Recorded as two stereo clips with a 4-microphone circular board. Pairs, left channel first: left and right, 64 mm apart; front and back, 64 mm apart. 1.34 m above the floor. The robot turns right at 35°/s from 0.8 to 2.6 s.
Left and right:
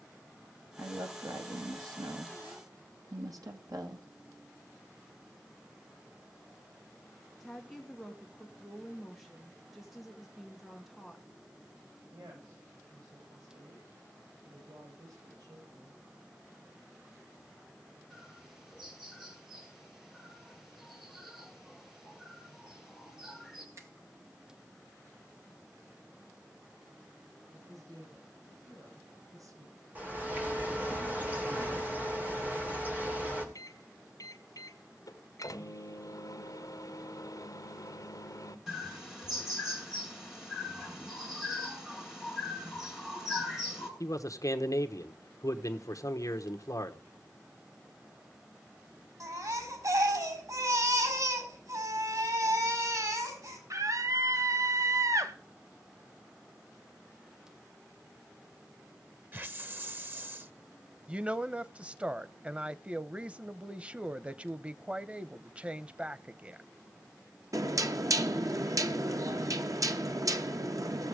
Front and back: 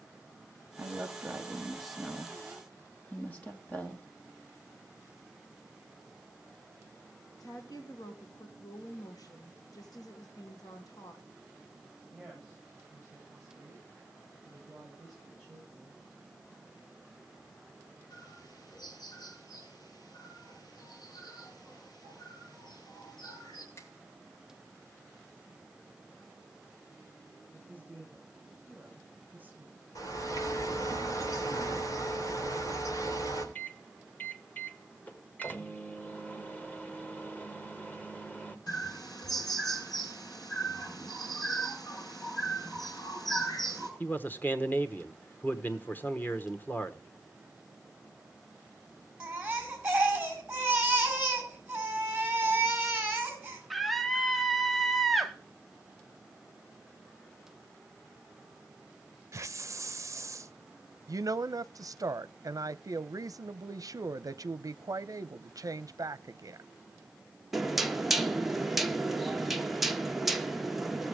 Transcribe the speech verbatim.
I love driving in the snow. You must have felt. Tad gave the rope a quick rolling motion, just as it was being drawn taut. Yes, he said huskily. We'll draw this for children. It was the other. Here, this one. He was a Scandinavian who had been for some years in Florida. You know enough to start, and I feel reasonably sure that you will be quite able to change back again.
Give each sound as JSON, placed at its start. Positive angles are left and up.
{"t": 0.8, "sound": "a woman speaking", "azimuth_deg": -130, "distance_m": 1.7}
{"t": 7.4, "sound": "a woman speaking", "azimuth_deg": 0, "distance_m": 2.0}
{"t": 12.1, "sound": "a woman speaking", "azimuth_deg": -95, "distance_m": 8.0}
{"t": 18.1, "sound": "a bird", "azimuth_deg": -5, "distance_m": 6.0}
{"t": 23.8, "sound": "a finger snap", "azimuth_deg": -45, "distance_m": 2.0}
{"t": 27.5, "sound": "a woman speaking", "azimuth_deg": -115, "distance_m": 9.5}
{"t": 29.9, "sound": "a bird", "azimuth_deg": -25, "distance_m": 3.0}
{"t": 33.5, "sound": "a microwave", "azimuth_deg": 65, "distance_m": 1.3}
{"t": 38.7, "sound": "a bird", "azimuth_deg": -10, "distance_m": 6.0}
{"t": 44.0, "sound": "a man speaking", "azimuth_deg": 60, "distance_m": 1.2}
{"t": 49.2, "sound": "a baby crying", "azimuth_deg": -110, "distance_m": 4.0}
{"t": 53.7, "sound": "a scream", "azimuth_deg": -90, "distance_m": 0.7}
{"t": 59.3, "sound": "a hiss", "azimuth_deg": -145, "distance_m": 0.6}
{"t": 61.1, "sound": "a woman speaking", "azimuth_deg": -160, "distance_m": 0.6}
{"t": 67.5, "sound": "knocking", "azimuth_deg": -95, "distance_m": 0.9}